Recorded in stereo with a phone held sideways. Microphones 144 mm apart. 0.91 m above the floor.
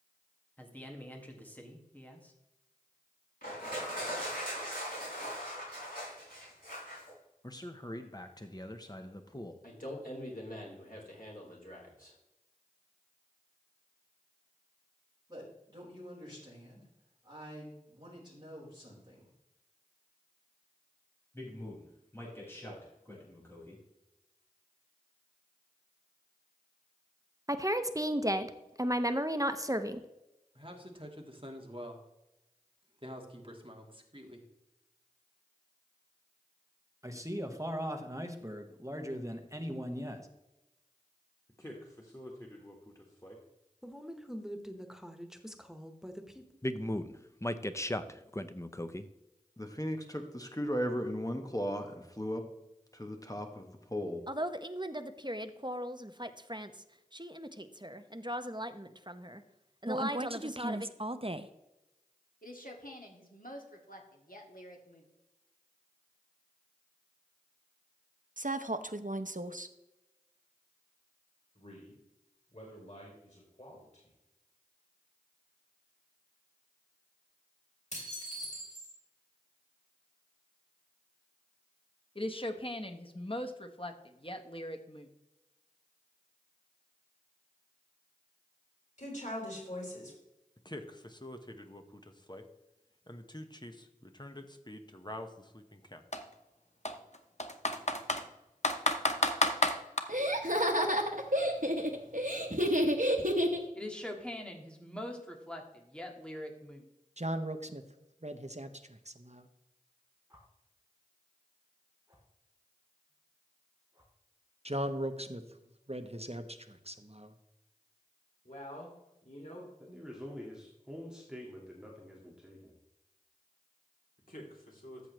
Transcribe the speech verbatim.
Has the enemy entered the city? He asked. Mercer hurried back to the other side of the pool. I don't envy the men who have to handle the drags. But don't you understand? I wanted to know something. Big Moon might get shot, Quentin McCody. My parents being dead, and my memory not serving. Perhaps a touch of the sun as well. The housekeeper smiled discreetly. I see afar off an iceberg larger than any one yet. The kick facilitated Waputa's flight. The woman who lived in the cottage was called by the people. Big Moon might get shot, Quentin McCody. The phoenix took the screwdriver in one claw and flew up to the top of the pole. Although the England of the period quarrels and fights France, she imitates her and draws enlightenment from her. And well, the lines on the facade of it all day. It is Chopin in his most reflective yet lyric mood. Serve hot with wine sauce. Three. Whether light is a quality. It is Chopin in his most reflective yet lyric mood. Two childish voices. The kick facilitated Waputa's flight, and the two chiefs returned at speed to rouse the sleeping camp. It is Chopin in his most reflective yet lyric mood. John Rokesmith read his abstracts aloud. John Rokesmith read his abstracts aloud. Well, you know, then there is only his own statement that nothing has been taken. The kick facilitated.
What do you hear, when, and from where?
0.6 s a man speaking: 10° left (ahead or behind), 1.7 m
3.4 s crushing: 85° left, 5.5 m
7.4 s a man speaking: 25° left (ahead or behind), 0.7 m
9.6 s a man speaking: 75° left (ahead or behind), 3.5 m
15.3 s a man speaking: 30° right (ahead or behind), 3.5 m
21.3 s a man speaking: 15° left (ahead or behind), 5 m
27.5 s a woman speaking: 25° right (ahead or behind), 0.6 m
30.6 s a man speaking: 40° right (ahead or behind), 1.7 m
37.0 s a man speaking: 20° right (ahead or behind), 1.1 m
41.5 s a man speaking: 20° left (ahead or behind), 1.3 m
43.8 s a woman speaking: 5° right (ahead or behind), 1.1 m
46.6 s a man speaking: 20° left (ahead or behind), 0.6 m
49.6 s a man speaking: 25° left (ahead or behind), 1.2 m
54.3 s a woman speaking: 30° right (ahead or behind), 0.7 m
59.9 s a woman speaking: 40° right (ahead or behind), 0.6 m
62.4 s a woman speaking: 75° left (ahead or behind), 2 m
68.4 s a woman speaking: 65° right (ahead or behind), 0.7 m
71.5 s a man speaking: 55° left (ahead or behind), 3.5 m
77.9 s dishes clattering: 55° left (ahead or behind), 3.5 m
82.2 s a woman speaking: 40° left (ahead or behind), 1.0 m
89.0 s a woman speaking: 60° left (ahead or behind), 4.5 m
90.6 s a man speaking: 30° left (ahead or behind), 1.0 m
96.1 s typing on a keyboard: 50° left (ahead or behind), 0.8 m
100.1 s laughter: 70° right (ahead or behind), 0.9 m
103.8 s a woman speaking: 5° left (ahead or behind), 1.7 m
107.2 s a man speaking: 50° right (ahead or behind), 0.7 m
110.3 s a whoosh: 20° right (ahead or behind), 3 m
114.7 s a man speaking: 45° right (ahead or behind), 0.9 m
118.5 s a woman speaking: 55° left (ahead or behind), 2.5 m
119.8 s a man speaking: 5° right (ahead or behind), 1.8 m
124.2 s a man speaking: 75° left (ahead or behind), 3 m